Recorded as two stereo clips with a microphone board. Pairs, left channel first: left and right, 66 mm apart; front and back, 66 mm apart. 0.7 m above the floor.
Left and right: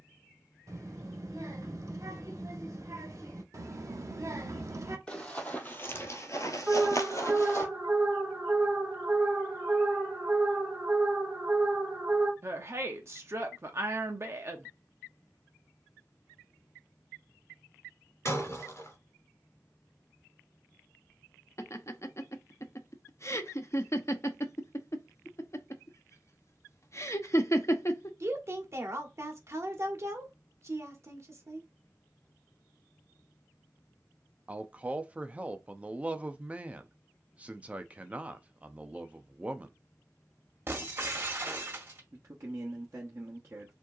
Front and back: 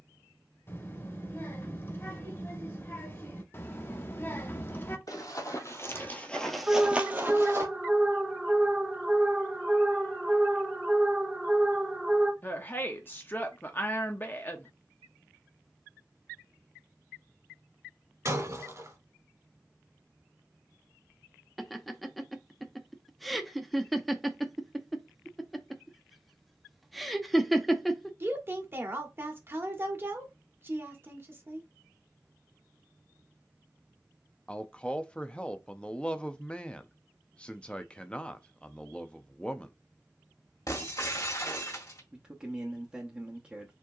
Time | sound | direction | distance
0.7 | a child speaking | 55° right | 1.7 m
3.5 | a child speaking | 55° right | 0.9 m
5.1 | running footsteps | 20° left | 1.8 m
6.7 | an alarm | 120° right | 0.9 m
12.4 | a woman speaking | 55° right | 1.0 m
18.2 | breaking glass | 135° left | 2 m
21.6 | laughter | 90° left | 0.7 m
28.2 | a woman speaking | 130° right | 1.3 m
34.5 | a man speaking | 50° right | 0.5 m
40.7 | breaking glass | 35° right | 1.8 m
42.1 | a man speaking | 115° right | 1.1 m